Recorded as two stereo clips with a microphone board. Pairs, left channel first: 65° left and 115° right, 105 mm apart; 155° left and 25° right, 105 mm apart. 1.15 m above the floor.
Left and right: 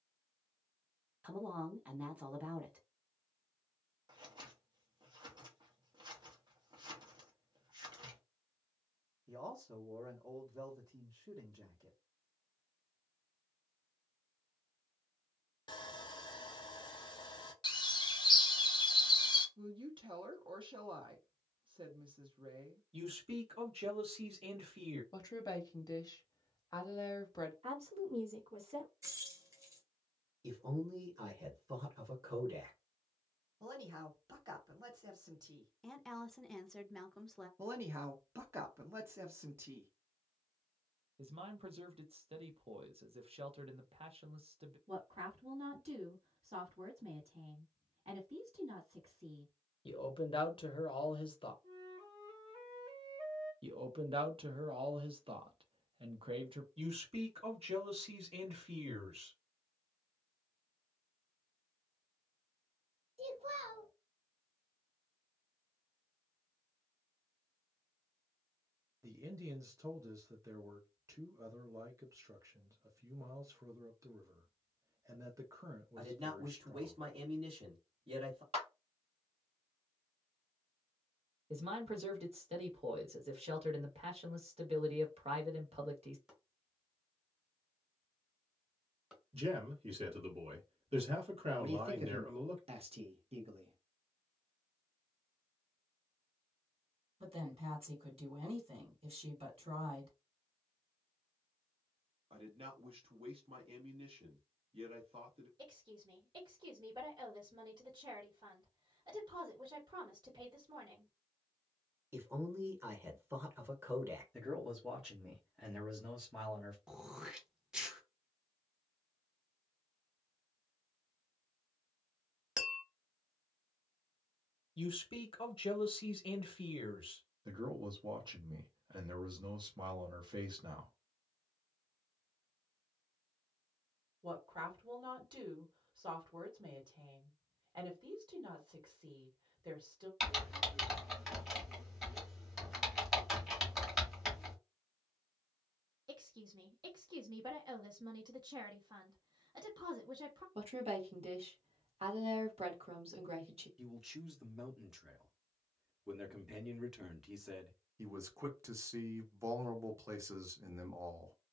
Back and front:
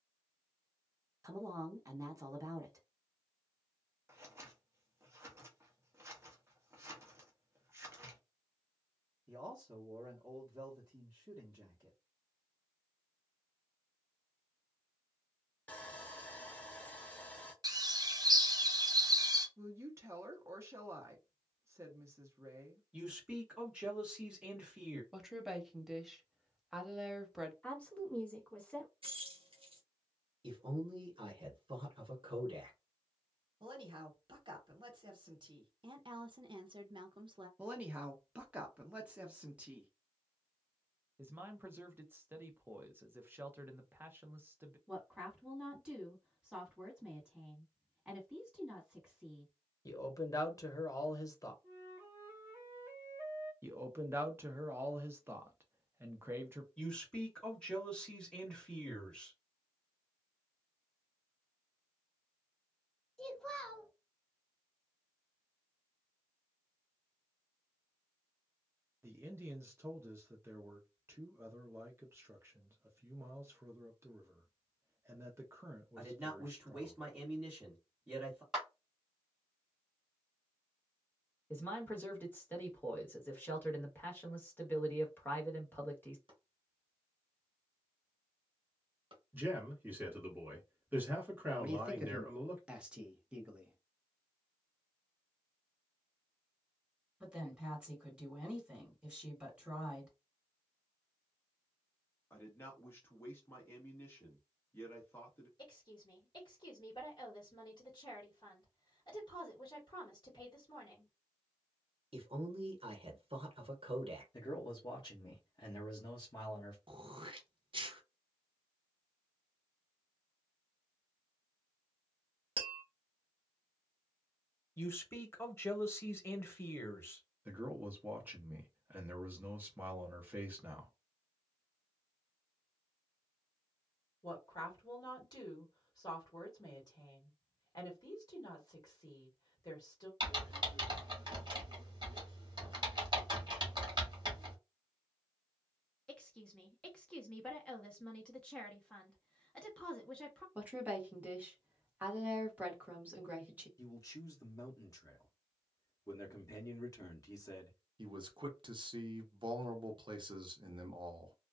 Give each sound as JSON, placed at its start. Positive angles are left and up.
{"t": 1.2, "sound": "a woman speaking", "azimuth_deg": -45, "distance_m": 0.7}
{"t": 4.1, "sound": "scissors", "azimuth_deg": -80, "distance_m": 0.7}
{"t": 9.3, "sound": "a man speaking", "azimuth_deg": -80, "distance_m": 1.0}
{"t": 15.7, "sound": "sawing", "azimuth_deg": 85, "distance_m": 0.5}
{"t": 17.6, "sound": "a bird", "azimuth_deg": 25, "distance_m": 0.6}
{"t": 19.6, "sound": "a woman speaking", "azimuth_deg": -80, "distance_m": 0.8}
{"t": 22.9, "sound": "a man speaking", "azimuth_deg": -100, "distance_m": 1.2}
{"t": 25.1, "sound": "a woman speaking", "azimuth_deg": 60, "distance_m": 0.7}
{"t": 27.6, "sound": "a woman speaking", "azimuth_deg": -125, "distance_m": 1.1}
{"t": 29.0, "sound": "keys jangling", "azimuth_deg": -55, "distance_m": 0.9}
{"t": 30.4, "sound": "a man speaking", "azimuth_deg": -60, "distance_m": 1.0}
{"t": 33.6, "sound": "a woman speaking", "azimuth_deg": -60, "distance_m": 1.1}
{"t": 35.8, "sound": "a woman speaking", "azimuth_deg": -20, "distance_m": 0.5}
{"t": 37.6, "sound": "a woman speaking", "azimuth_deg": -80, "distance_m": 0.6}
{"t": 41.2, "sound": "a man speaking", "azimuth_deg": -90, "distance_m": 0.6}
{"t": 44.9, "sound": "a woman speaking", "azimuth_deg": -105, "distance_m": 1.7}
{"t": 49.9, "sound": "a man speaking", "azimuth_deg": 100, "distance_m": 0.7}
{"t": 51.6, "sound": "a flute", "azimuth_deg": -85, "distance_m": 1.0}
{"t": 53.6, "sound": "a man speaking", "azimuth_deg": -85, "distance_m": 0.6}
{"t": 56.8, "sound": "a man speaking", "azimuth_deg": -120, "distance_m": 1.4}
{"t": 63.2, "sound": "a child speaking", "azimuth_deg": -120, "distance_m": 1.1}
{"t": 69.0, "sound": "a man speaking", "azimuth_deg": -70, "distance_m": 0.5}
{"t": 76.0, "sound": "a man speaking", "azimuth_deg": -95, "distance_m": 1.5}
{"t": 78.5, "sound": "a clap", "azimuth_deg": -110, "distance_m": 1.5}
{"t": 81.5, "sound": "a man speaking", "azimuth_deg": -130, "distance_m": 1.2}
{"t": 86.3, "sound": "chopping", "azimuth_deg": -30, "distance_m": 1.3}
{"t": 89.3, "sound": "a man speaking", "azimuth_deg": -95, "distance_m": 1.2}
{"t": 91.6, "sound": "a man speaking", "azimuth_deg": -100, "distance_m": 0.8}
{"t": 97.2, "sound": "a woman speaking", "azimuth_deg": -100, "distance_m": 1.7}
{"t": 102.3, "sound": "a man speaking", "azimuth_deg": -135, "distance_m": 1.1}
{"t": 105.6, "sound": "a woman speaking", "azimuth_deg": -160, "distance_m": 1.2}
{"t": 112.1, "sound": "a man speaking", "azimuth_deg": -45, "distance_m": 0.9}
{"t": 114.3, "sound": "a man speaking", "azimuth_deg": 165, "distance_m": 0.8}
{"t": 116.9, "sound": "throat clearing", "azimuth_deg": -30, "distance_m": 0.6}
{"t": 122.6, "sound": "tapping", "azimuth_deg": -30, "distance_m": 0.8}
{"t": 124.8, "sound": "a man speaking", "azimuth_deg": 90, "distance_m": 0.7}
{"t": 127.5, "sound": "a man speaking", "azimuth_deg": -90, "distance_m": 0.8}
{"t": 134.2, "sound": "a woman speaking", "azimuth_deg": -155, "distance_m": 1.3}
{"t": 140.2, "sound": "typing on a keyboard", "azimuth_deg": -25, "distance_m": 1.0}
{"t": 146.1, "sound": "a woman speaking", "azimuth_deg": -125, "distance_m": 0.7}
{"t": 150.6, "sound": "a woman speaking", "azimuth_deg": -95, "distance_m": 1.1}
{"t": 153.8, "sound": "a man speaking", "azimuth_deg": 165, "distance_m": 0.8}
{"t": 158.0, "sound": "a man speaking", "azimuth_deg": -55, "distance_m": 0.7}